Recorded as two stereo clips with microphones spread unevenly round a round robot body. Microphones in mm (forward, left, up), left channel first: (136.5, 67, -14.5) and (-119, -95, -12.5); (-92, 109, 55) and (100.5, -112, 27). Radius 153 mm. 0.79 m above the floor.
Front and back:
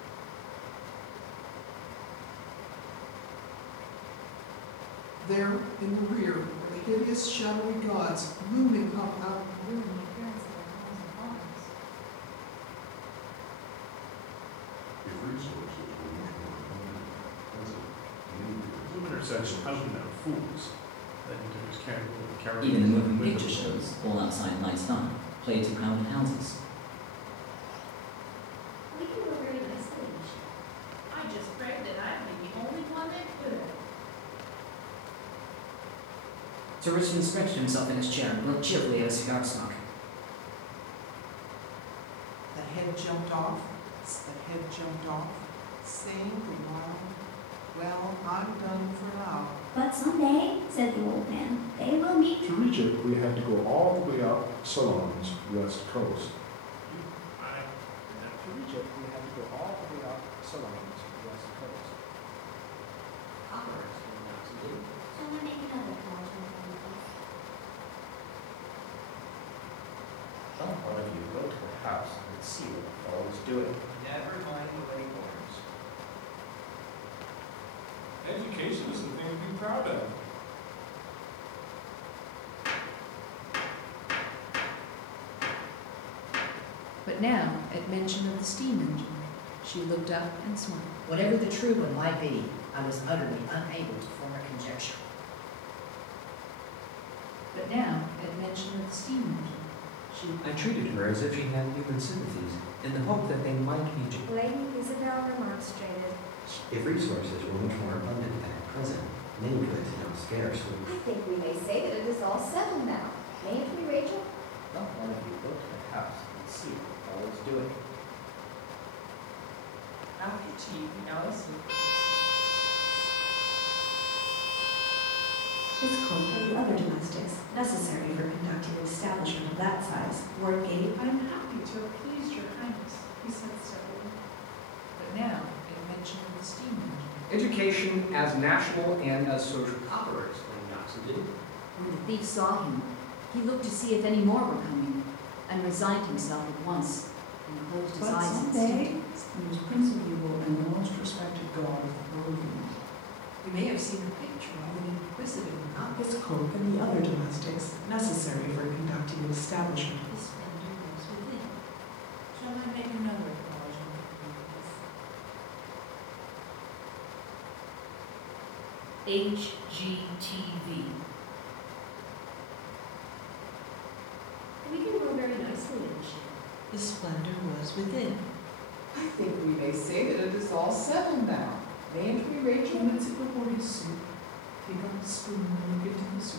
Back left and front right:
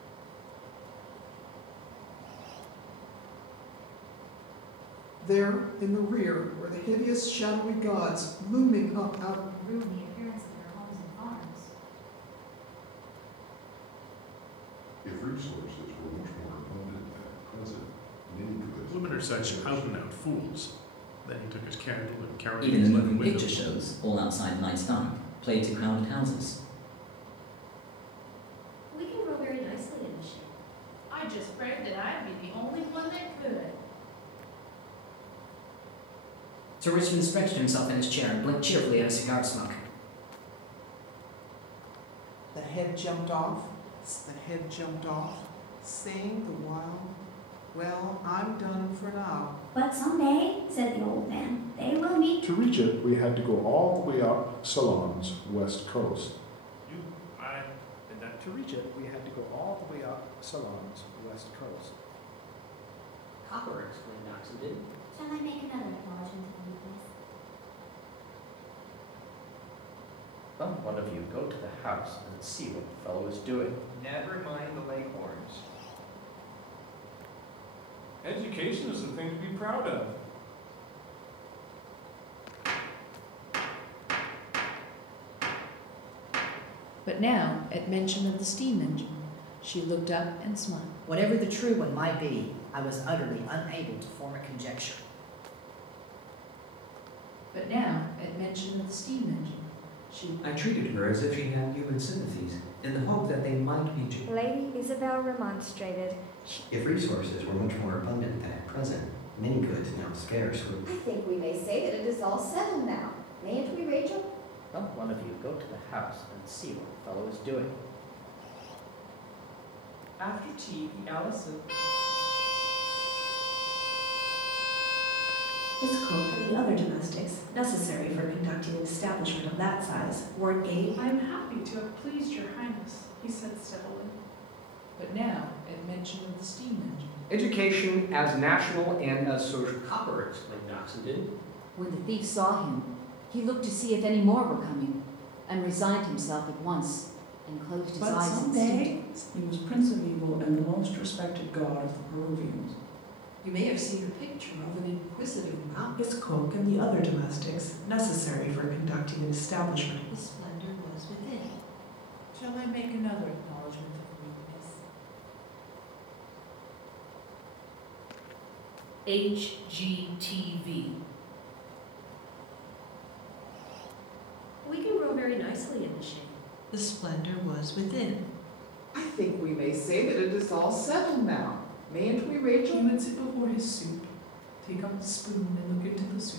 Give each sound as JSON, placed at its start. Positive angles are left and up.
{"t": 5.2, "sound": "a woman speaking", "azimuth_deg": 50, "distance_m": 1.0}
{"t": 9.5, "sound": "a woman speaking", "azimuth_deg": -65, "distance_m": 2.0}
{"t": 15.0, "sound": "a man speaking", "azimuth_deg": 70, "distance_m": 1.2}
{"t": 18.9, "sound": "a man speaking", "azimuth_deg": 130, "distance_m": 0.6}
{"t": 22.6, "sound": "a man speaking", "azimuth_deg": 165, "distance_m": 0.9}
{"t": 28.9, "sound": "a woman speaking", "azimuth_deg": -85, "distance_m": 1.4}
{"t": 31.1, "sound": "a woman speaking", "azimuth_deg": 160, "distance_m": 1.4}
{"t": 36.8, "sound": "a man speaking", "azimuth_deg": 165, "distance_m": 0.7}
{"t": 42.5, "sound": "a woman speaking", "azimuth_deg": 55, "distance_m": 1.0}
{"t": 44.3, "sound": "a woman speaking", "azimuth_deg": 180, "distance_m": 0.6}
{"t": 49.8, "sound": "a woman speaking", "azimuth_deg": 40, "distance_m": 1.8}
{"t": 52.4, "sound": "a man speaking", "azimuth_deg": -170, "distance_m": 0.7}
{"t": 56.9, "sound": "a man speaking", "azimuth_deg": -140, "distance_m": 0.9}
{"t": 58.4, "sound": "a man speaking", "azimuth_deg": 125, "distance_m": 0.5}
{"t": 63.4, "sound": "a man speaking", "azimuth_deg": -120, "distance_m": 1.1}
{"t": 65.1, "sound": "a woman speaking", "azimuth_deg": -145, "distance_m": 2.5}
{"t": 70.6, "sound": "a man speaking", "azimuth_deg": 35, "distance_m": 1.2}
{"t": 74.0, "sound": "a man speaking", "azimuth_deg": -140, "distance_m": 1.2}
{"t": 78.2, "sound": "a man speaking", "azimuth_deg": -130, "distance_m": 1.2}
{"t": 82.7, "sound": "a gunshot", "azimuth_deg": -15, "distance_m": 0.7}
{"t": 87.1, "sound": "a woman speaking", "azimuth_deg": 70, "distance_m": 0.5}
{"t": 91.1, "sound": "a man speaking", "azimuth_deg": 15, "distance_m": 0.9}
{"t": 97.5, "sound": "a woman speaking", "azimuth_deg": -85, "distance_m": 2.5}
{"t": 100.4, "sound": "a man speaking", "azimuth_deg": 80, "distance_m": 1.3}
{"t": 104.3, "sound": "a woman speaking", "azimuth_deg": -125, "distance_m": 0.5}
{"t": 106.7, "sound": "a man speaking", "azimuth_deg": 155, "distance_m": 1.3}
{"t": 110.8, "sound": "a woman speaking", "azimuth_deg": -115, "distance_m": 2.5}
{"t": 114.7, "sound": "a man speaking", "azimuth_deg": 30, "distance_m": 0.6}
{"t": 120.2, "sound": "a woman speaking", "azimuth_deg": -140, "distance_m": 1.6}
{"t": 121.7, "sound": "a violin", "azimuth_deg": 70, "distance_m": 0.5}
{"t": 125.8, "sound": "a woman speaking", "azimuth_deg": -105, "distance_m": 2.0}
{"t": 131.0, "sound": "a woman speaking", "azimuth_deg": -140, "distance_m": 2.0}
{"t": 135.0, "sound": "a woman speaking", "azimuth_deg": 15, "distance_m": 0.9}
{"t": 137.3, "sound": "a man speaking", "azimuth_deg": 20, "distance_m": 0.9}
{"t": 139.8, "sound": "a man speaking", "azimuth_deg": -95, "distance_m": 1.3}
{"t": 141.8, "sound": "a woman speaking", "azimuth_deg": 10, "distance_m": 0.5}
{"t": 148.0, "sound": "a woman speaking", "azimuth_deg": -45, "distance_m": 1.0}
{"t": 149.3, "sound": "a woman speaking", "azimuth_deg": -140, "distance_m": 1.5}
{"t": 153.4, "sound": "a woman speaking", "azimuth_deg": -65, "distance_m": 1.7}
{"t": 156.0, "sound": "a woman speaking", "azimuth_deg": 90, "distance_m": 1.0}
{"t": 160.1, "sound": "a woman speaking", "azimuth_deg": -165, "distance_m": 0.9}
{"t": 162.3, "sound": "a woman speaking", "azimuth_deg": -175, "distance_m": 0.9}
{"t": 169.1, "sound": "a woman speaking", "azimuth_deg": -95, "distance_m": 1.2}
{"t": 174.7, "sound": "a woman speaking", "azimuth_deg": 160, "distance_m": 0.8}
{"t": 176.7, "sound": "a woman speaking", "azimuth_deg": 90, "distance_m": 0.7}
{"t": 178.9, "sound": "a woman speaking", "azimuth_deg": -135, "distance_m": 2.0}
{"t": 182.7, "sound": "a woman speaking", "azimuth_deg": 130, "distance_m": 1.1}